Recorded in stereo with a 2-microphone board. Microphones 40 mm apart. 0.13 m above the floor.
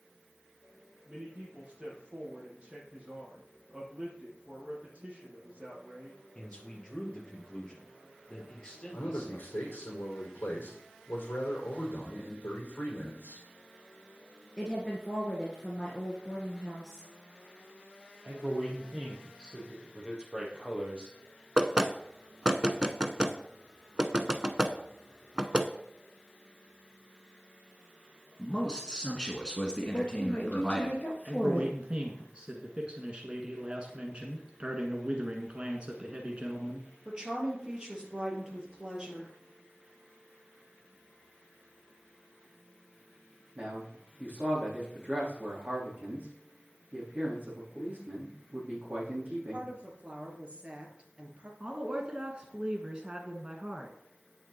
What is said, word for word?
Many people stepped forward and checked his arm, uplifted for a repetition of his outrage. Hence we drew the conclusion that the extent of another mistake similarly placed was rather overdone in thirty-three minutes. It had been forwarded from my old boarding house. Aggravating ink, with its bright colors. Most sumptuous was the entertainment provided. Aggravating thing, said the vixenish lady last mentioned, darting a withering glance at the heavy gentleman. Her charming features brightened with pleasure. Now, you saw that if the dress were a harlequin's, the appearance of a policeman would be quite in keeping. Part of the flower was sacked, and part... All the Orthodox believers have them by heart.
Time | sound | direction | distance
1.1 | a man speaking | 35° right (ahead or behind) | 6 m
6.3 | a man speaking | 20° left (ahead or behind) | 3.5 m
8.9 | a man speaking | 55° left (ahead or behind) | 5 m
14.6 | a woman speaking | 10° left (ahead or behind) | 1.9 m
18.2 | a man speaking | 20° right (ahead or behind) | 4 m
19.9 | a man speaking | 25° right (ahead or behind) | 3 m
21.6 | knocking | 20° right (ahead or behind) | 0.8 m
28.4 | a man speaking | 20° left (ahead or behind) | 1.6 m
29.9 | a woman speaking | 35° left (ahead or behind) | 3 m
31.2 | a man speaking | 30° right (ahead or behind) | 1.5 m
37.0 | a woman speaking | 25° right (ahead or behind) | 3.5 m
43.5 | a man speaking | 45° right (ahead or behind) | 5.5 m
49.5 | a woman speaking | 35° right (ahead or behind) | 2.5 m
51.6 | a woman speaking | 25° right (ahead or behind) | 1.2 m